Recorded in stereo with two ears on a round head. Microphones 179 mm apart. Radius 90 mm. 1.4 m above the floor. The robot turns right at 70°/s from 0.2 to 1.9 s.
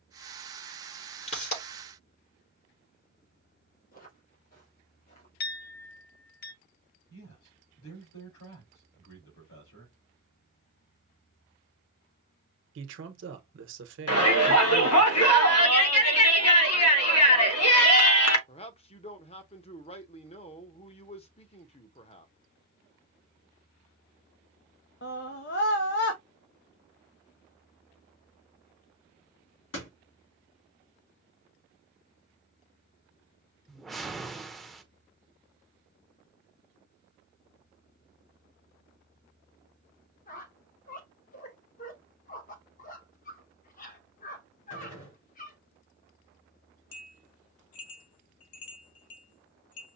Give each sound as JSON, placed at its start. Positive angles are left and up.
{"t": 1.3, "sound": "a pop", "side_deg": 30, "distance_m": 4.5}
{"t": 3.9, "sound": "footsteps", "side_deg": 45, "distance_m": 2.5}
{"t": 5.4, "sound": "a clink", "side_deg": 50, "distance_m": 0.7}
{"t": 7.1, "sound": "a man speaking", "side_deg": 80, "distance_m": 3.5}
{"t": 12.8, "sound": "a man speaking", "side_deg": -65, "distance_m": 1.0}
{"t": 14.1, "sound": "a shout", "side_deg": 85, "distance_m": 1.4}
{"t": 18.5, "sound": "a man speaking", "side_deg": 30, "distance_m": 0.6}
{"t": 25.0, "sound": "a scream", "side_deg": 55, "distance_m": 0.6}
{"t": 29.7, "sound": "a door slam", "side_deg": 75, "distance_m": 2.5}
{"t": 33.7, "sound": "a whoosh", "side_deg": 0, "distance_m": 0.6}
{"t": 40.3, "sound": "a squeak", "side_deg": 40, "distance_m": 0.8}
{"t": 44.7, "sound": "a gunshot", "side_deg": 85, "distance_m": 4.0}
{"t": 46.9, "sound": "a bell", "side_deg": 80, "distance_m": 0.8}